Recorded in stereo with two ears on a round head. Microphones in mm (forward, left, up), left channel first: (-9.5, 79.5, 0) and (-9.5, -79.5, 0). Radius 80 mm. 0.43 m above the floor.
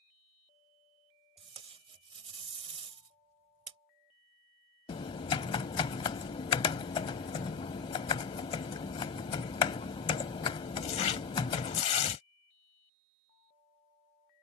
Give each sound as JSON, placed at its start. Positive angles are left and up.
{"t": 1.4, "sound": "tape being pulled", "side_deg": -35}
{"t": 4.9, "sound": "typing on a keyboard", "side_deg": 35}
{"t": 10.8, "sound": "tearing paper", "side_deg": 35}